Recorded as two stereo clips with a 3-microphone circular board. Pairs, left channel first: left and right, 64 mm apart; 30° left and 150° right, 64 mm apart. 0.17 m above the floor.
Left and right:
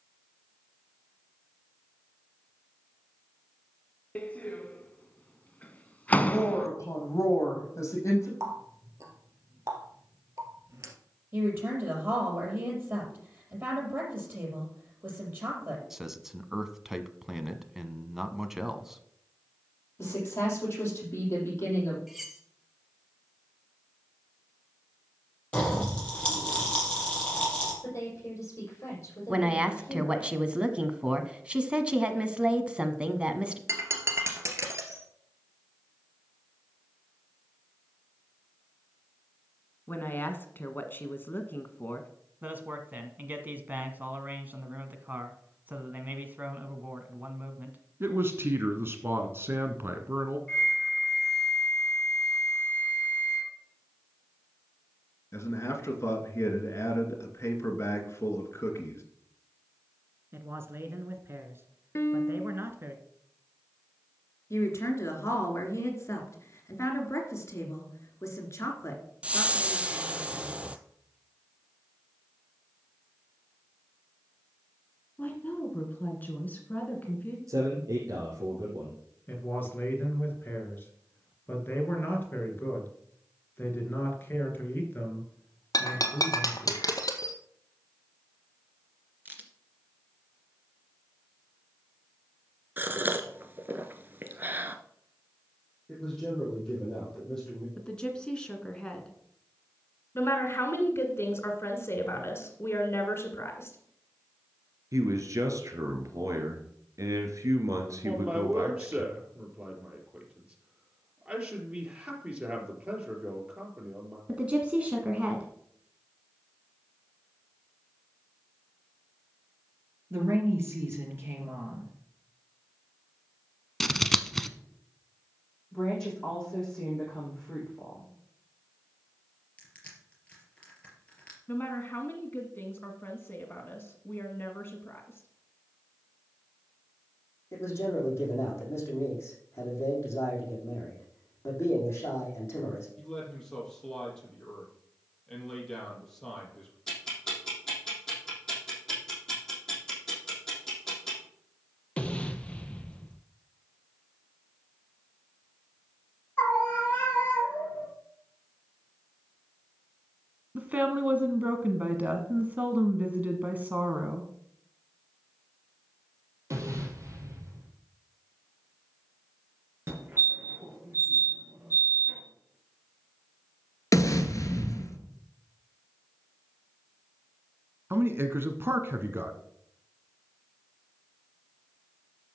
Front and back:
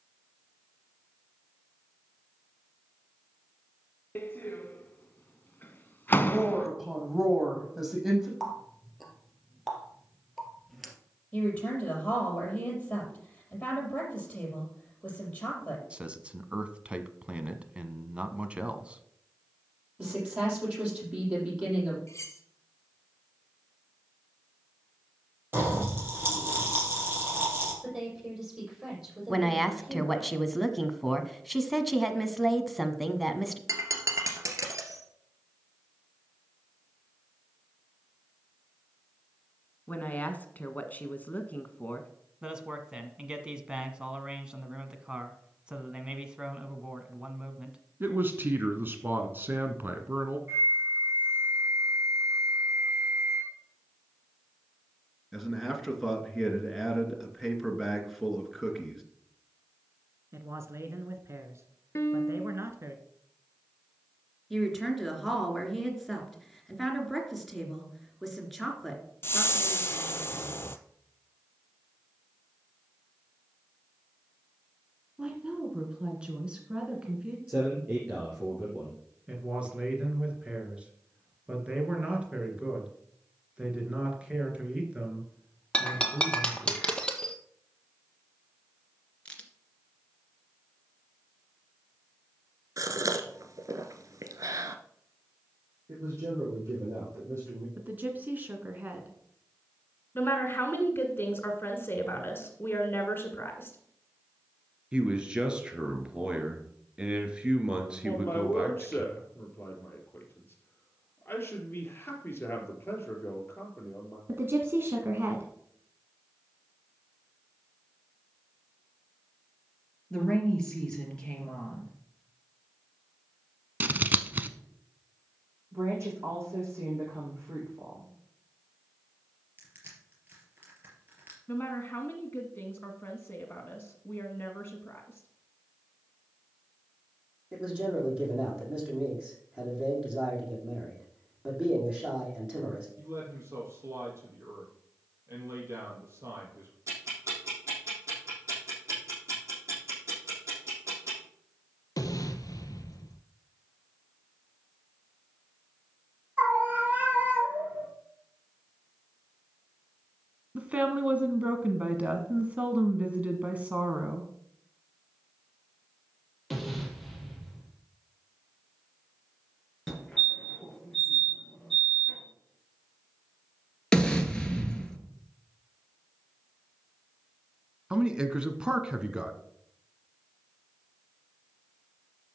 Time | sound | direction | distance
4.2 | a door slam | 45° left | 0.8 m
6.2 | a woman speaking | 125° left | 6 m
8.4 | a running tap | 60° right | 2 m
11.3 | a woman speaking | 35° right | 4.5 m
15.9 | a man speaking | 160° right | 1.0 m
20.0 | a woman speaking | 140° left | 6 m
22.1 | cutlery clinking | 5° right | 1.7 m
25.5 | a pop | 160° left | 6 m
27.8 | a woman speaking | 130° left | 6.5 m
29.3 | a woman speaking | 60° right | 1.2 m
33.7 | breaking glass | 125° right | 2 m
39.9 | a woman speaking | 70° left | 1.4 m
42.4 | a man speaking | 90° right | 1.6 m
48.0 | a man speaking | 115° right | 1.5 m
50.5 | a flute | 170° left | 5.5 m
55.3 | a man speaking | 120° left | 2.5 m
60.3 | a man speaking | 125° right | 1.8 m
62.0 | a piano | 60° left | 0.8 m
64.5 | a woman speaking | 120° left | 3 m
69.2 | a whoosh | 20° right | 0.9 m
75.2 | a woman speaking | 140° left | 2.5 m
77.5 | a man speaking | 80° right | 3.5 m
79.3 | a man speaking | 140° left | 3 m
85.7 | breaking glass | 105° left | 1.3 m
89.2 | a crack | 35° right | 2 m
92.8 | a gasp | 145° right | 1.2 m
95.9 | a man speaking | 170° left | 5 m
97.8 | a woman speaking | 160° left | 2.5 m
100.2 | a woman speaking | 70° left | 2.0 m
104.9 | a man speaking | 80° right | 2.5 m
108.0 | a man speaking | 25° right | 3.5 m
114.3 | a woman speaking | 145° right | 1.5 m
120.1 | a woman speaking | 45° right | 4 m
123.8 | scissors | 175° left | 0.7 m
125.7 | a woman speaking | 165° left | 7.5 m
129.6 | crushing | 155° left | 4 m
131.5 | a woman speaking | 65° left | 1.6 m
137.5 | a man speaking | 140° left | 5.5 m
143.0 | a man speaking | 170° left | 6 m
146.9 | ticking | 170° left | 6.5 m
152.0 | an explosion | 20° left | 0.9 m
156.4 | a scream | 145° left | 3.5 m
160.6 | a woman speaking | 115° right | 1.2 m
166.5 | an explosion | 60° right | 2.5 m
169.9 | a fire alarm | 50° right | 4 m
173.9 | an explosion | 105° left | 1.7 m
177.9 | a man speaking | 80° right | 1.4 m